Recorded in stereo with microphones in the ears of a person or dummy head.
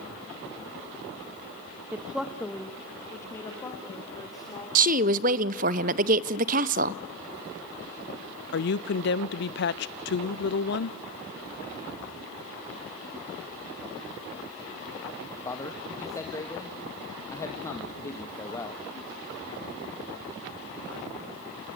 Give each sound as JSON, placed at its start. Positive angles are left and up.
{"t": 1.9, "sound": "a woman speaking", "side_deg": -10, "distance_m": 0.8}
{"t": 4.8, "sound": "a woman speaking", "side_deg": -40, "distance_m": 0.6}
{"t": 8.5, "sound": "a woman speaking", "side_deg": 55, "distance_m": 0.7}
{"t": 15.4, "sound": "a man speaking", "side_deg": 15, "distance_m": 1.7}